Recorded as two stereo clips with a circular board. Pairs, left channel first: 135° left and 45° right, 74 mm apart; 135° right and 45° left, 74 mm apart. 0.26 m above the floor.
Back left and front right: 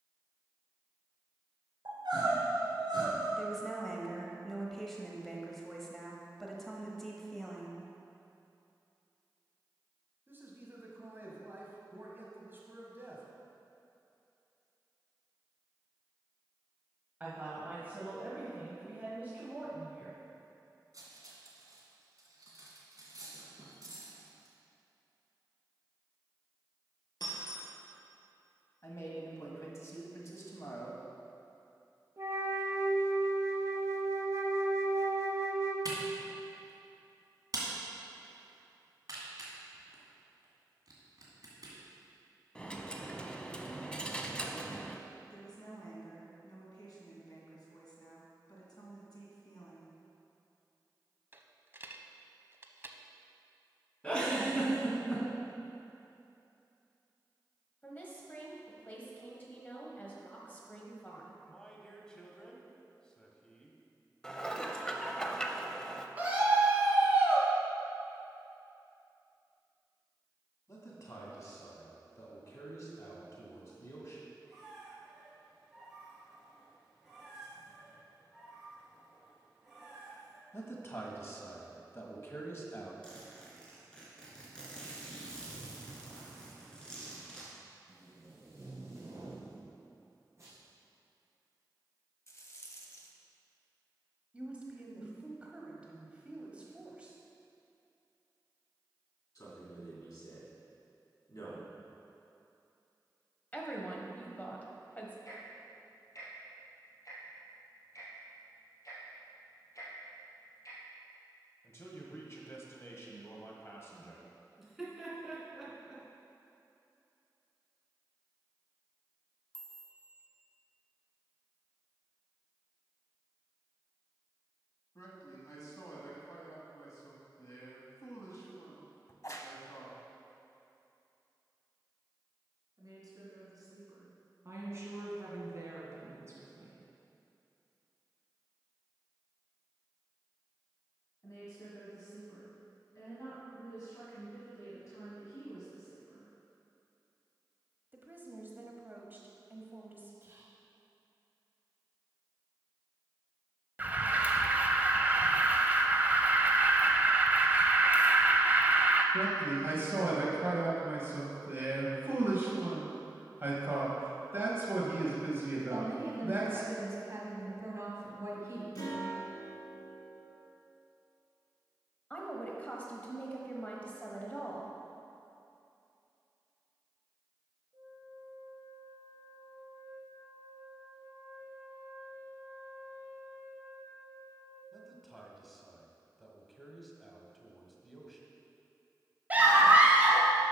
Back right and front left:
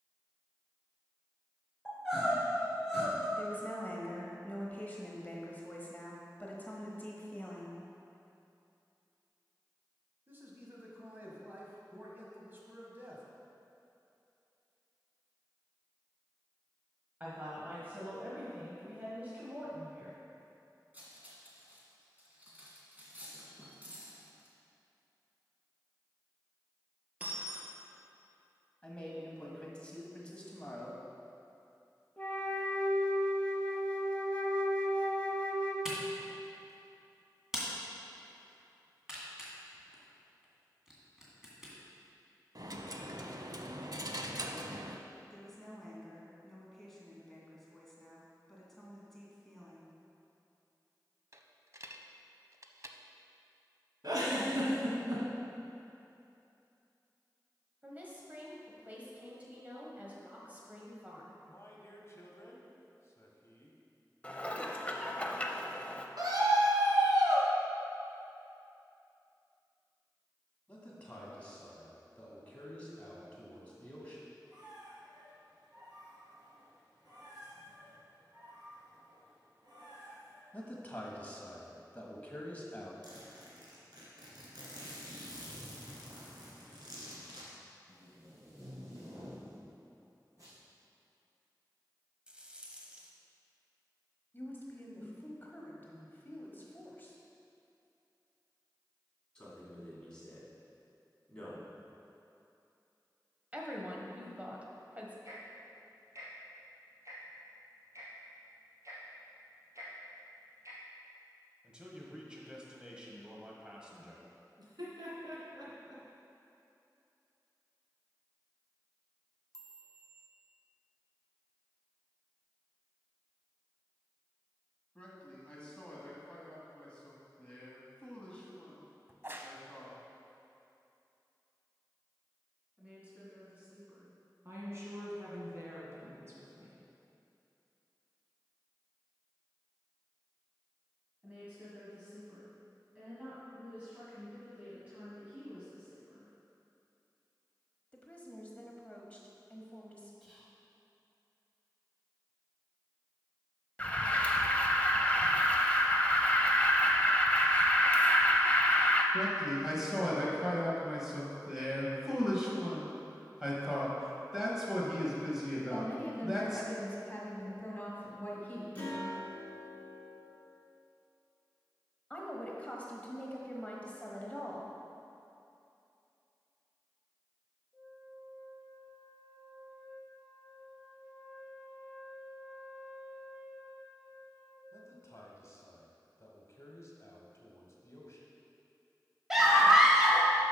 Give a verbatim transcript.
There was no anger, no impatience in Banker's voice now, but a tone of deep feeling. This is neither the cry of life nor yet the whisper of death. I thought it might settle everything if we had Mister Morton here. I made an appointment to see the princess tomorrow. From this spring, the place came to be known as Rock Spring Farm. My dear children, said he. Let the tide decide that will carry us out towards the ocean. Let the tide decide that will carry us out. You must be in the full current and feel its force. Something within me said, no. Everyone, he thought, has... Until you reach your destination, you are my passenger. Correctly, I saw it. I cried out to myself there. Foolish one, I thought. I made it spit out the sleeper. I am sure of having their opinions with me. I made it spit out the sleeper. And it not really struck him vividly at the time that he was the sleeper. The prisoners then approached and formed a Correctly, I saw it. I cried out to myself there. Foolish one, I thought. That's what he is busy about. Well, many of them That's evidence of having been thrown off the white heat. I know what it cost you to make up your mind to sell it at all. Let the tide decide that will carry us out towards the ocean.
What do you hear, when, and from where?
1.9 s crying: 40° right, 3 m
3.4 s a woman speaking: 140° right, 1.2 m
10.3 s a man speaking: straight ahead, 1.5 m
17.2 s a woman speaking: straight ahead, 1.4 m
20.9 s cutlery clinking: 20° right, 1.7 m
27.2 s breaking glass: 115° left, 2.5 m
28.8 s a man speaking: 155° left, 1.5 m
32.2 s a flute: 70° right, 0.9 m
35.9 s a camera shutter: 35° right, 2.0 m
42.5 s a dropped coin: 60° left, 0.6 m
45.3 s a woman speaking: 140° left, 2 m
51.3 s a dropped coin: 10° left, 0.5 m
54.0 s a giggle: 65° left, 1.6 m
57.8 s a woman speaking: 90° left, 1.3 m
61.5 s a man speaking: 150° right, 1.2 m
64.2 s dishes clattering: 160° right, 0.6 m
66.2 s a scream: 25° left, 2.5 m
70.7 s a man speaking: 160° left, 2 m
74.5 s a squeak: 45° left, 2.5 m
80.5 s a man speaking: 170° left, 1.2 m
83.0 s a zipper: 60° left, 1.9 m
87.9 s tape being pulled: 5° left, 3 m
92.3 s a rattle: 115° left, 0.8 m
94.3 s a woman speaking: 100° right, 1.3 m
99.3 s a man speaking: 150° left, 2.5 m
103.5 s a woman speaking: 90° left, 1.1 m
105.2 s ticking: 95° left, 2.5 m
111.6 s a man speaking: 115° left, 1.3 m
114.6 s laughter: 40° left, 2.5 m
119.5 s a chime: 25° left, 0.6 m
125.0 s a man speaking: 155° left, 1.7 m
129.1 s a crack: 100° left, 0.6 m
132.8 s a woman speaking: 25° right, 2.5 m
134.4 s a woman speaking: straight ahead, 2 m
141.2 s a woman speaking: 110° left, 1.6 m
147.9 s a woman speaking: 80° right, 1.2 m
150.2 s whispering: 50° right, 1.1 m
153.8 s an alarm: 85° right, 0.6 m
159.1 s a man speaking: 30° right, 1.1 m
165.7 s a woman speaking: 75° right, 1.6 m
168.8 s a guitar: 160° left, 2.5 m
172.1 s a woman speaking: straight behind, 1.1 m
177.7 s a flute: 20° right, 2.5 m
184.7 s a man speaking: 135° right, 1.3 m
189.3 s a scream: 30° right, 1.5 m